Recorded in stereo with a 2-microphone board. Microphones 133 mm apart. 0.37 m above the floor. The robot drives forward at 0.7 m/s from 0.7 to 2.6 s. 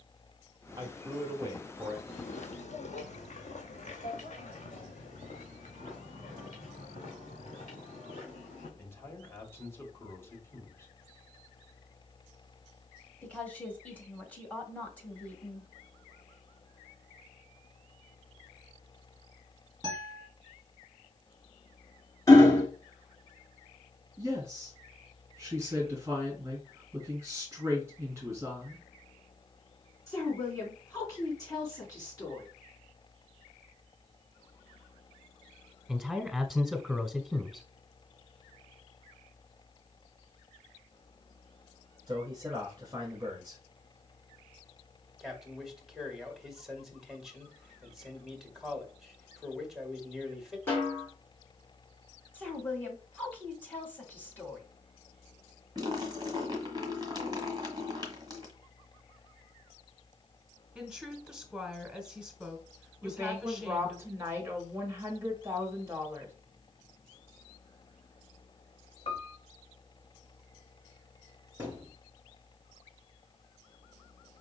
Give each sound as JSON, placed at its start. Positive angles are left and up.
{"t": 0.8, "sound": "a man speaking", "side_deg": -25, "distance_m": 0.9}
{"t": 2.1, "sound": "footsteps", "side_deg": 65, "distance_m": 0.7}
{"t": 8.8, "sound": "a man speaking", "side_deg": 20, "distance_m": 1.6}
{"t": 13.2, "sound": "a woman speaking", "side_deg": 10, "distance_m": 1.6}
{"t": 19.8, "sound": "a guitar", "side_deg": -30, "distance_m": 2.5}
{"t": 22.3, "sound": "hammering", "side_deg": 25, "distance_m": 1.6}
{"t": 24.2, "sound": "a woman speaking", "side_deg": -25, "distance_m": 2.0}
{"t": 30.1, "sound": "a woman speaking", "side_deg": 25, "distance_m": 3.5}
{"t": 35.9, "sound": "a man speaking", "side_deg": 0, "distance_m": 1.0}
{"t": 42.1, "sound": "a man speaking", "side_deg": -30, "distance_m": 1.6}
{"t": 45.2, "sound": "a man speaking", "side_deg": -5, "distance_m": 1.5}
{"t": 50.7, "sound": "a snare drum", "side_deg": 15, "distance_m": 3.5}
{"t": 52.3, "sound": "a woman speaking", "side_deg": 15, "distance_m": 2.0}
{"t": 55.8, "sound": "a splash", "side_deg": -30, "distance_m": 1.4}
{"t": 60.8, "sound": "a woman speaking", "side_deg": -5, "distance_m": 1.1}
{"t": 63.0, "sound": "a woman speaking", "side_deg": -20, "distance_m": 1.7}
{"t": 69.1, "sound": "a piano", "side_deg": 50, "distance_m": 0.7}
{"t": 71.6, "sound": "a thud", "side_deg": -15, "distance_m": 2.5}